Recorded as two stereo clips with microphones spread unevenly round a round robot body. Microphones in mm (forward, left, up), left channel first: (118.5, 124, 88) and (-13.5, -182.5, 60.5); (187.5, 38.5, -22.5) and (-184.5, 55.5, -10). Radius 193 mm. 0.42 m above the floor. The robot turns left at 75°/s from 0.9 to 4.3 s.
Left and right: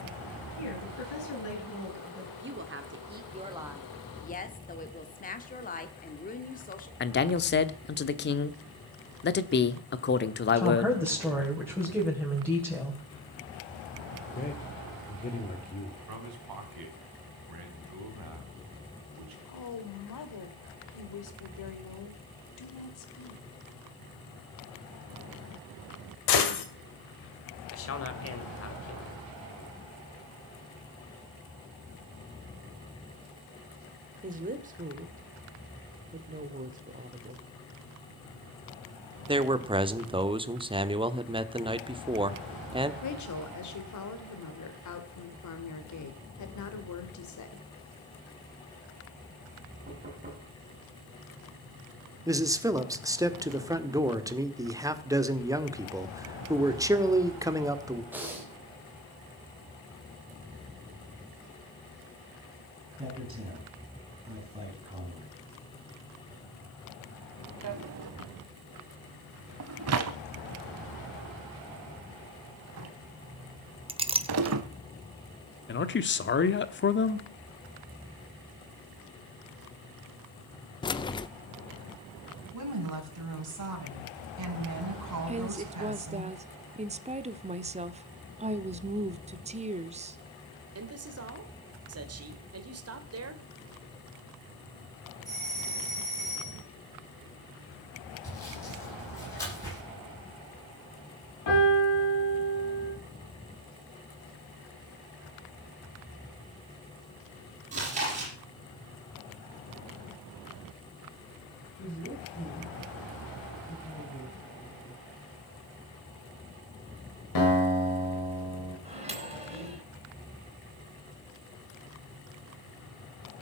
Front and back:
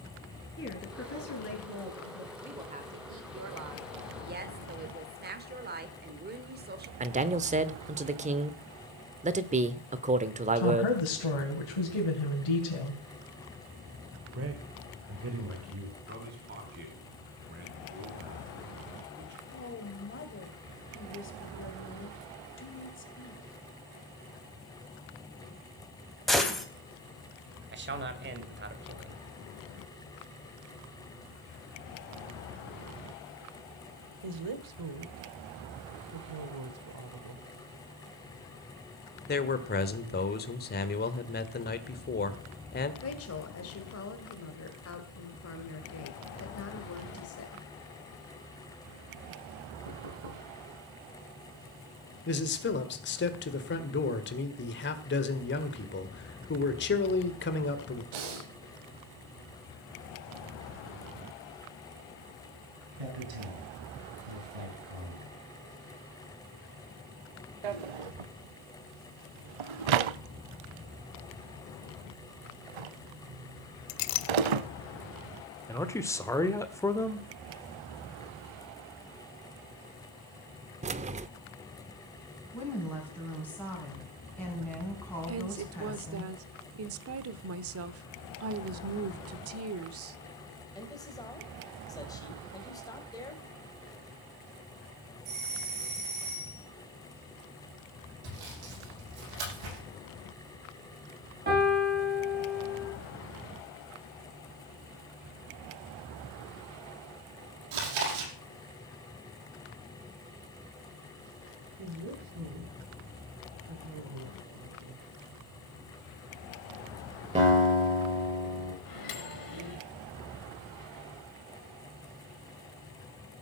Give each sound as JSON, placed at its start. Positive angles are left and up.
{"t": 0.6, "sound": "a woman speaking", "azimuth_deg": 60, "distance_m": 6.0}
{"t": 2.4, "sound": "a woman speaking", "azimuth_deg": -90, "distance_m": 1.7}
{"t": 7.0, "sound": "a man speaking", "azimuth_deg": 115, "distance_m": 0.9}
{"t": 10.6, "sound": "a woman speaking", "azimuth_deg": -20, "distance_m": 3.5}
{"t": 14.3, "sound": "a man speaking", "azimuth_deg": 130, "distance_m": 1.8}
{"t": 16.1, "sound": "a man speaking", "azimuth_deg": -115, "distance_m": 4.5}
{"t": 19.4, "sound": "a woman speaking", "azimuth_deg": 50, "distance_m": 2.5}
{"t": 26.3, "sound": "a gunshot", "azimuth_deg": 85, "distance_m": 2.5}
{"t": 27.7, "sound": "a man speaking", "azimuth_deg": 115, "distance_m": 2.0}
{"t": 34.2, "sound": "a woman speaking", "azimuth_deg": -170, "distance_m": 1.5}
{"t": 39.3, "sound": "a man speaking", "azimuth_deg": -50, "distance_m": 1.2}
{"t": 43.0, "sound": "a woman speaking", "azimuth_deg": 40, "distance_m": 2.0}
{"t": 49.9, "sound": "knocking", "azimuth_deg": 180, "distance_m": 4.0}
{"t": 52.3, "sound": "a man speaking", "azimuth_deg": -45, "distance_m": 1.6}
{"t": 58.1, "sound": "breathing", "azimuth_deg": 165, "distance_m": 3.0}
{"t": 63.0, "sound": "a man speaking", "azimuth_deg": 170, "distance_m": 7.0}
{"t": 67.6, "sound": "a drawer", "azimuth_deg": -165, "distance_m": 0.7}
{"t": 73.9, "sound": "a clink", "azimuth_deg": -40, "distance_m": 1.0}
{"t": 75.7, "sound": "a man speaking", "azimuth_deg": 65, "distance_m": 1.2}
{"t": 80.8, "sound": "keys jangling", "azimuth_deg": 135, "distance_m": 0.6}
{"t": 82.5, "sound": "a woman speaking", "azimuth_deg": -90, "distance_m": 4.5}
{"t": 85.3, "sound": "a woman speaking", "azimuth_deg": -160, "distance_m": 0.9}
{"t": 90.8, "sound": "a man speaking", "azimuth_deg": -80, "distance_m": 1.9}
{"t": 95.2, "sound": "a doorbell", "azimuth_deg": 150, "distance_m": 7.0}
{"t": 98.2, "sound": "sawing", "azimuth_deg": 150, "distance_m": 9.5}
{"t": 101.5, "sound": "a piano", "azimuth_deg": 115, "distance_m": 9.0}
{"t": 107.7, "sound": "chewing", "azimuth_deg": 175, "distance_m": 5.5}
{"t": 111.8, "sound": "a woman speaking", "azimuth_deg": 135, "distance_m": 6.5}
{"t": 117.3, "sound": "a guitar", "azimuth_deg": 105, "distance_m": 7.5}
{"t": 118.8, "sound": "a microwave", "azimuth_deg": -40, "distance_m": 4.0}